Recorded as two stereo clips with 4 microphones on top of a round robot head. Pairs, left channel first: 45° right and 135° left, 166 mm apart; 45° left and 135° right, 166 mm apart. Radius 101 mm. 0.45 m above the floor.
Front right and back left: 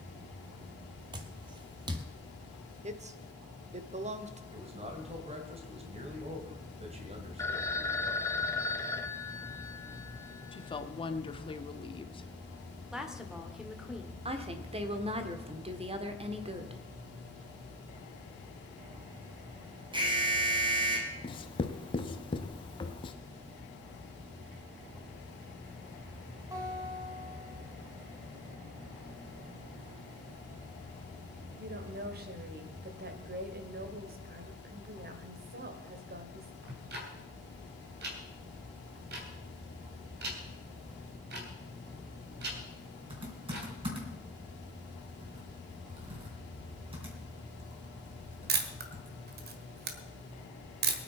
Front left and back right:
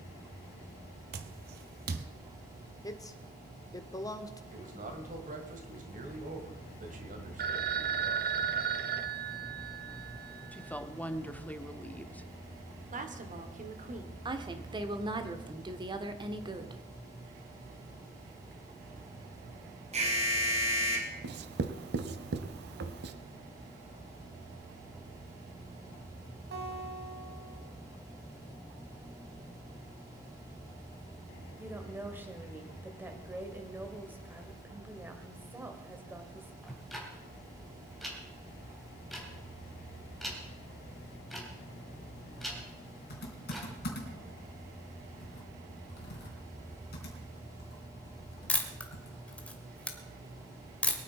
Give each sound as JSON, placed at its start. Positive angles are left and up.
{"t": 1.1, "sound": "footsteps", "azimuth_deg": -165, "distance_m": 0.7}
{"t": 2.8, "sound": "a man speaking", "azimuth_deg": 105, "distance_m": 1.1}
{"t": 4.5, "sound": "a man speaking", "azimuth_deg": -175, "distance_m": 2.5}
{"t": 7.4, "sound": "a phone ringing", "azimuth_deg": -120, "distance_m": 0.9}
{"t": 10.5, "sound": "a woman speaking", "azimuth_deg": -30, "distance_m": 1.1}
{"t": 12.9, "sound": "a woman speaking", "azimuth_deg": -140, "distance_m": 1.7}
{"t": 14.2, "sound": "a woman speaking", "azimuth_deg": 175, "distance_m": 1.3}
{"t": 19.9, "sound": "an alarm", "azimuth_deg": -170, "distance_m": 2.5}
{"t": 21.2, "sound": "writing", "azimuth_deg": -110, "distance_m": 0.8}
{"t": 26.5, "sound": "a guitar", "azimuth_deg": -155, "distance_m": 2.5}
{"t": 31.6, "sound": "a woman speaking", "azimuth_deg": 150, "distance_m": 2.0}
{"t": 36.6, "sound": "ticking", "azimuth_deg": 135, "distance_m": 3.0}
{"t": 43.1, "sound": "typing on a keyboard", "azimuth_deg": 75, "distance_m": 3.5}
{"t": 48.5, "sound": "a camera shutter", "azimuth_deg": 125, "distance_m": 1.5}